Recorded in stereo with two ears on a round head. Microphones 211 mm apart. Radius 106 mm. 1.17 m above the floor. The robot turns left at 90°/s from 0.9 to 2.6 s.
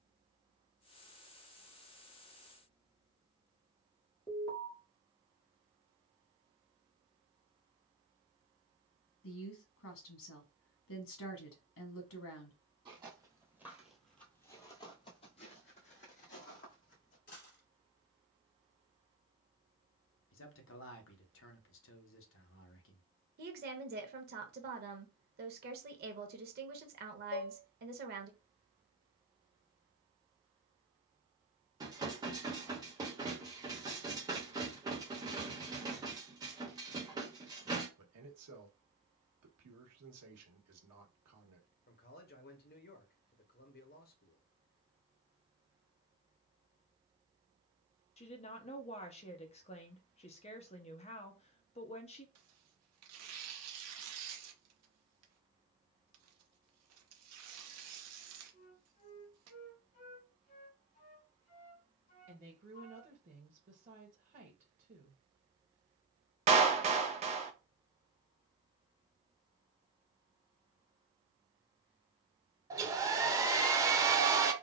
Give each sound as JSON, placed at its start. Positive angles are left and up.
{"t": 4.3, "sound": "an alarm", "side_deg": 15, "distance_m": 1.1}
{"t": 9.2, "sound": "a woman speaking", "side_deg": 60, "distance_m": 1.1}
{"t": 12.8, "sound": "footsteps", "side_deg": -20, "distance_m": 1.5}
{"t": 17.3, "sound": "a dropped coin", "side_deg": 45, "distance_m": 2.0}
{"t": 20.3, "sound": "a man speaking", "side_deg": 55, "distance_m": 0.8}
{"t": 23.4, "sound": "a woman speaking", "side_deg": -45, "distance_m": 0.9}
{"t": 27.3, "sound": "dishes clattering", "side_deg": 55, "distance_m": 1.6}
{"t": 31.8, "sound": "dishes clattering", "side_deg": -15, "distance_m": 1.0}
{"t": 38.0, "sound": "a man speaking", "side_deg": -75, "distance_m": 1.2}
{"t": 41.9, "sound": "a man speaking", "side_deg": 40, "distance_m": 0.8}
{"t": 48.2, "sound": "a woman speaking", "side_deg": 25, "distance_m": 0.7}
{"t": 52.4, "sound": "tearing paper", "side_deg": -70, "distance_m": 0.7}
{"t": 58.5, "sound": "a flute", "side_deg": 35, "distance_m": 2.0}
{"t": 62.3, "sound": "a woman speaking", "side_deg": -30, "distance_m": 0.9}
{"t": 66.5, "sound": "a clap", "side_deg": -30, "distance_m": 0.6}
{"t": 72.7, "sound": "a hair dryer", "side_deg": -15, "distance_m": 0.6}